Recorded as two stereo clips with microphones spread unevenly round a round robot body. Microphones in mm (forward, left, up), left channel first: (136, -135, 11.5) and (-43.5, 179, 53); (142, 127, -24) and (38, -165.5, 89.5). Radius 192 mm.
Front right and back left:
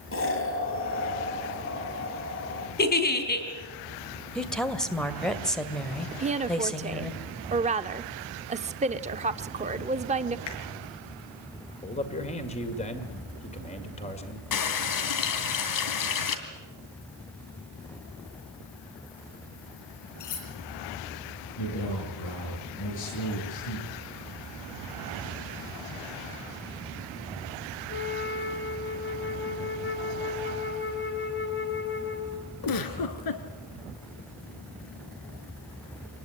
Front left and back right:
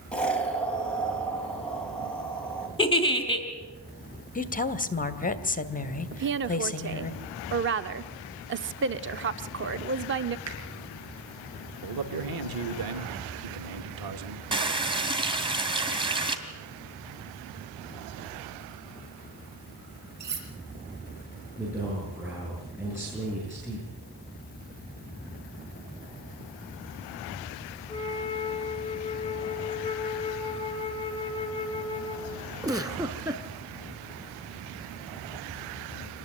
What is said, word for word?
You tell us, Margaret, said Mary. Pianoforte, her. or rather, a spinach or harpsichord, was by no... Hold up your hands, you then, commanded Tarzan. The dog growled and slowed its teeth.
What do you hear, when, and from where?
0.1 s an explosion: 10° right, 4 m
2.8 s a giggle: straight ahead, 3 m
4.3 s a woman speaking: 25° left, 2 m
6.1 s a woman speaking: 170° right, 0.9 m
10.5 s a finger snap: 70° right, 5 m
11.8 s a man speaking: 120° right, 2.0 m
14.5 s a running tap: 30° right, 2.5 m
20.2 s cutlery clinking: 55° right, 6.5 m
21.6 s a man speaking: 25° right, 9.5 m
27.9 s a flute: straight ahead, 3.5 m
32.6 s a giggle: 30° right, 2 m